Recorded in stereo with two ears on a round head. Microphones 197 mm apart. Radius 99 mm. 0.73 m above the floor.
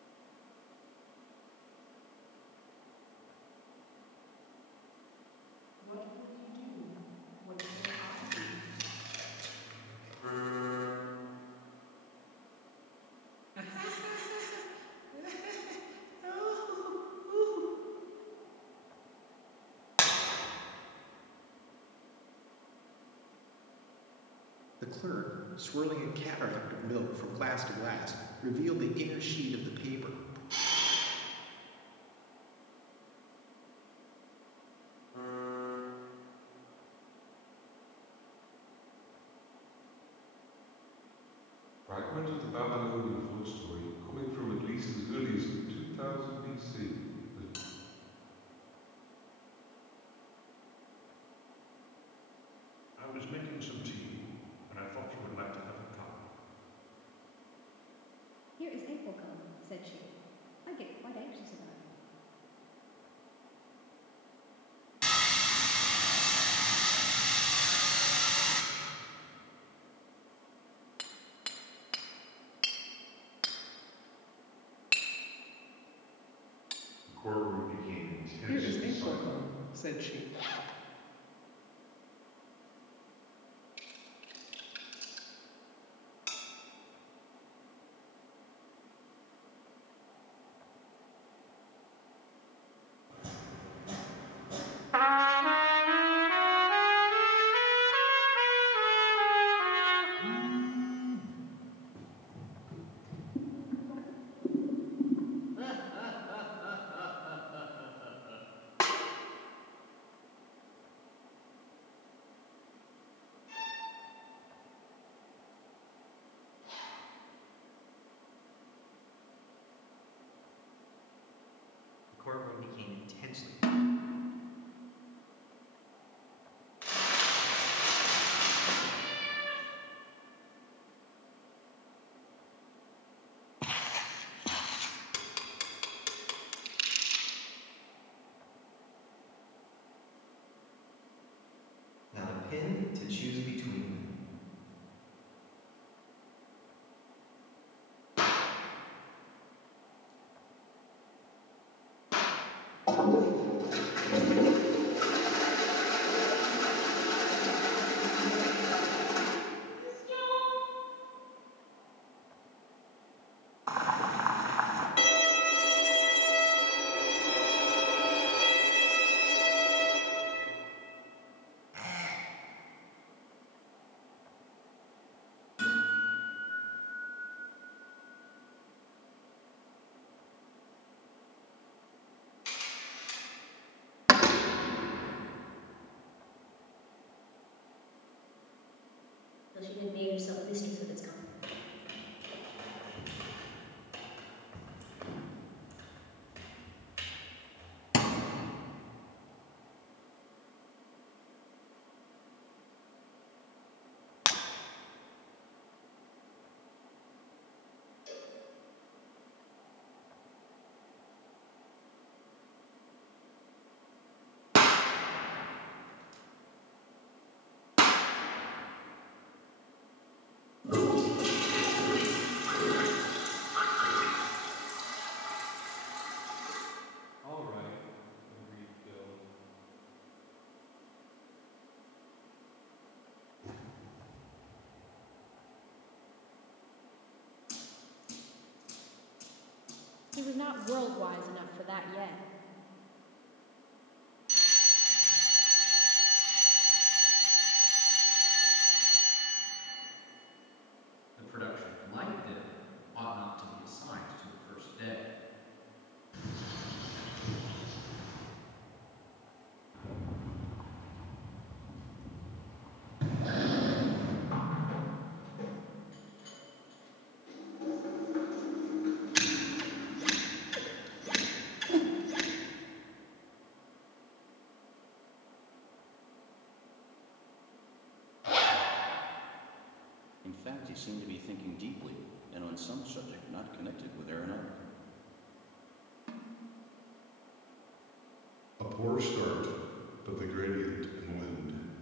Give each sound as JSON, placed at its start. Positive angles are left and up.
{"t": 5.8, "sound": "a woman speaking", "side_deg": 75, "distance_m": 3.0}
{"t": 7.6, "sound": "chewing", "side_deg": -45, "distance_m": 1.9}
{"t": 10.2, "sound": "typing on a keyboard", "side_deg": 70, "distance_m": 2.5}
{"t": 13.6, "sound": "laughter", "side_deg": -40, "distance_m": 1.3}
{"t": 20.0, "sound": "breaking glass", "side_deg": 10, "distance_m": 2.0}
{"t": 24.8, "sound": "a man speaking", "side_deg": -50, "distance_m": 1.3}
{"t": 30.5, "sound": "a camera shutter", "side_deg": -25, "distance_m": 1.6}
{"t": 35.1, "sound": "typing on a keyboard", "side_deg": 60, "distance_m": 4.0}
{"t": 41.9, "sound": "a man speaking", "side_deg": -5, "distance_m": 4.0}
{"t": 47.5, "sound": "a bell", "side_deg": 70, "distance_m": 1.9}
{"t": 53.0, "sound": "a man speaking", "side_deg": 65, "distance_m": 3.0}
{"t": 58.6, "sound": "a woman speaking", "side_deg": 25, "distance_m": 1.0}
{"t": 65.0, "sound": "sawing", "side_deg": 5, "distance_m": 0.9}
{"t": 71.0, "sound": "hammering", "side_deg": 5, "distance_m": 0.8}
{"t": 77.1, "sound": "a man speaking", "side_deg": -5, "distance_m": 3.0}
{"t": 78.5, "sound": "a woman speaking", "side_deg": 35, "distance_m": 1.4}
{"t": 80.3, "sound": "a zipper", "side_deg": 50, "distance_m": 0.7}
{"t": 83.8, "sound": "a crack", "side_deg": -10, "distance_m": 1.3}
{"t": 86.3, "sound": "a bell", "side_deg": 10, "distance_m": 1.4}
{"t": 93.1, "sound": "chopping", "side_deg": -25, "distance_m": 2.5}
{"t": 94.9, "sound": "a trumpet", "side_deg": -15, "distance_m": 0.7}
{"t": 100.2, "sound": "a phone buzzing", "side_deg": 20, "distance_m": 1.2}
{"t": 102.0, "sound": "running footsteps", "side_deg": -10, "distance_m": 3.0}
{"t": 103.3, "sound": "boiling", "side_deg": 20, "distance_m": 1.3}
{"t": 105.6, "sound": "laughter", "side_deg": 5, "distance_m": 2.5}
{"t": 108.8, "sound": "a snare drum", "side_deg": 15, "distance_m": 1.1}
{"t": 113.5, "sound": "a violin", "side_deg": 50, "distance_m": 4.5}
{"t": 116.6, "sound": "a zipper", "side_deg": 70, "distance_m": 5.0}
{"t": 122.1, "sound": "a man speaking", "side_deg": 70, "distance_m": 1.8}
{"t": 123.6, "sound": "a snare drum", "side_deg": 40, "distance_m": 1.1}
{"t": 126.8, "sound": "crumpling", "side_deg": 10, "distance_m": 2.5}
{"t": 128.9, "sound": "a cat meowing", "side_deg": -5, "distance_m": 3.0}
{"t": 133.6, "sound": "footsteps", "side_deg": 5, "distance_m": 0.7}
{"t": 135.1, "sound": "ticking", "side_deg": 70, "distance_m": 1.0}
{"t": 136.7, "sound": "crumpling", "side_deg": -50, "distance_m": 1.4}
{"t": 142.1, "sound": "a man speaking", "side_deg": 35, "distance_m": 3.5}
{"t": 148.2, "sound": "a gunshot", "side_deg": 70, "distance_m": 0.6}
{"t": 152.9, "sound": "a toilet flushing", "side_deg": 15, "distance_m": 1.2}
{"t": 159.7, "sound": "crying", "side_deg": 65, "distance_m": 5.0}
{"t": 163.7, "sound": "boiling", "side_deg": -15, "distance_m": 1.2}
{"t": 165.0, "sound": "a violin", "side_deg": 25, "distance_m": 1.4}
{"t": 171.7, "sound": "a squeak", "side_deg": -15, "distance_m": 1.7}
{"t": 175.6, "sound": "a guitar", "side_deg": 65, "distance_m": 4.5}
{"t": 182.4, "sound": "a camera shutter", "side_deg": 70, "distance_m": 3.0}
{"t": 184.1, "sound": "a door slam", "side_deg": -15, "distance_m": 0.8}
{"t": 189.5, "sound": "a woman speaking", "side_deg": 60, "distance_m": 3.0}
{"t": 191.2, "sound": "a squeak", "side_deg": -15, "distance_m": 2.5}
{"t": 197.9, "sound": "a thud", "side_deg": 65, "distance_m": 1.3}
{"t": 204.3, "sound": "breaking glass", "side_deg": 70, "distance_m": 0.6}
{"t": 208.1, "sound": "a cowbell", "side_deg": 40, "distance_m": 2.5}
{"t": 214.6, "sound": "a gunshot", "side_deg": -85, "distance_m": 0.6}
{"t": 220.6, "sound": "a toilet flushing", "side_deg": -5, "distance_m": 3.0}
{"t": 227.2, "sound": "a man speaking", "side_deg": 15, "distance_m": 1.7}
{"t": 233.4, "sound": "a bird", "side_deg": -15, "distance_m": 2.5}
{"t": 237.5, "sound": "a dropped coin", "side_deg": 50, "distance_m": 3.0}
{"t": 240.2, "sound": "a woman speaking", "side_deg": -25, "distance_m": 0.8}
{"t": 244.3, "sound": "a fire alarm", "side_deg": -30, "distance_m": 2.0}
{"t": 251.2, "sound": "a man speaking", "side_deg": 70, "distance_m": 4.5}
{"t": 256.1, "sound": "a bird", "side_deg": 55, "distance_m": 3.5}
{"t": 259.7, "sound": "a rattle", "side_deg": 10, "distance_m": 0.9}
{"t": 263.0, "sound": "breathing", "side_deg": -55, "distance_m": 1.8}
{"t": 264.3, "sound": "a running tap", "side_deg": 45, "distance_m": 1.4}
{"t": 269.1, "sound": "scissors", "side_deg": 0, "distance_m": 1.5}
{"t": 271.7, "sound": "a whoosh", "side_deg": -40, "distance_m": 0.8}
{"t": 278.2, "sound": "a zipper", "side_deg": 65, "distance_m": 4.5}
{"t": 280.2, "sound": "a man speaking", "side_deg": -25, "distance_m": 0.9}
{"t": 286.1, "sound": "a snare drum", "side_deg": -50, "distance_m": 0.9}
{"t": 288.6, "sound": "a man speaking", "side_deg": -45, "distance_m": 1.8}